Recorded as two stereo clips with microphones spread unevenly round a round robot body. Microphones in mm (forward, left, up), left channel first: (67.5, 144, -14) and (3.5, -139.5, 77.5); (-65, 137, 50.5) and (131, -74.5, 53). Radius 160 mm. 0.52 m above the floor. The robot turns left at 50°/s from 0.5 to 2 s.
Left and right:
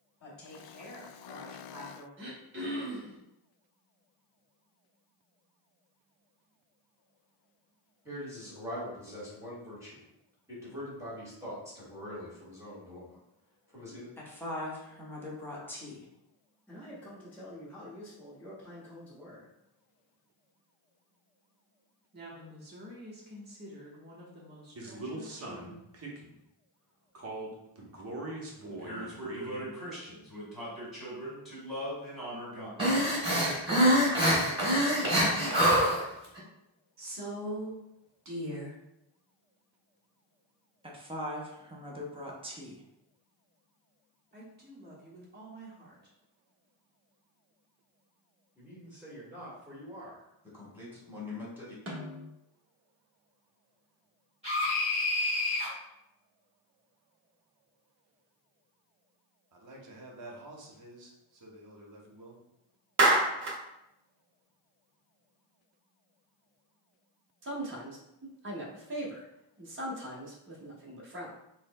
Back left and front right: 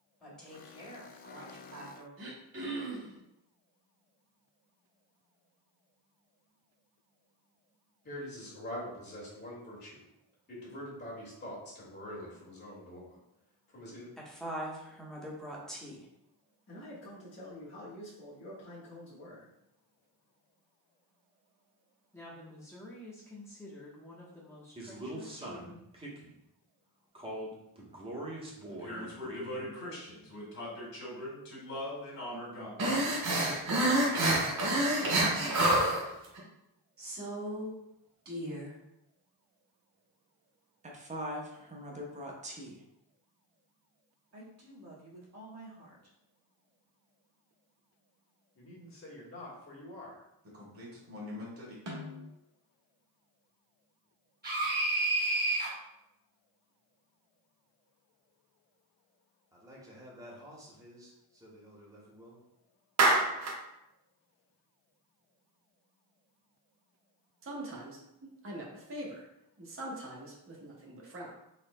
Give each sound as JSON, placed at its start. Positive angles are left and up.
{"t": 0.2, "sound": "a woman speaking", "azimuth_deg": 45, "distance_m": 2.0}
{"t": 2.2, "sound": "throat clearing", "azimuth_deg": -50, "distance_m": 1.4}
{"t": 8.1, "sound": "a man speaking", "azimuth_deg": 160, "distance_m": 1.6}
{"t": 14.2, "sound": "a woman speaking", "azimuth_deg": 50, "distance_m": 1.0}
{"t": 16.7, "sound": "a man speaking", "azimuth_deg": 135, "distance_m": 0.9}
{"t": 22.1, "sound": "a woman speaking", "azimuth_deg": -160, "distance_m": 0.8}
{"t": 24.8, "sound": "a man speaking", "azimuth_deg": -95, "distance_m": 0.9}
{"t": 28.7, "sound": "a man speaking", "azimuth_deg": 160, "distance_m": 2.0}
{"t": 32.8, "sound": "breathing", "azimuth_deg": -30, "distance_m": 2.0}
{"t": 37.0, "sound": "a woman speaking", "azimuth_deg": -80, "distance_m": 1.6}
{"t": 40.8, "sound": "a woman speaking", "azimuth_deg": -15, "distance_m": 0.7}
{"t": 44.3, "sound": "a woman speaking", "azimuth_deg": -40, "distance_m": 1.5}
{"t": 48.5, "sound": "a man speaking", "azimuth_deg": 160, "distance_m": 1.3}
{"t": 50.4, "sound": "a man speaking", "azimuth_deg": -10, "distance_m": 1.7}
{"t": 51.9, "sound": "a snare drum", "azimuth_deg": -50, "distance_m": 1.1}
{"t": 54.4, "sound": "a scream", "azimuth_deg": -20, "distance_m": 1.5}
{"t": 59.5, "sound": "a man speaking", "azimuth_deg": -120, "distance_m": 0.8}
{"t": 63.0, "sound": "a clap", "azimuth_deg": -45, "distance_m": 0.7}
{"t": 67.4, "sound": "a man speaking", "azimuth_deg": -50, "distance_m": 1.0}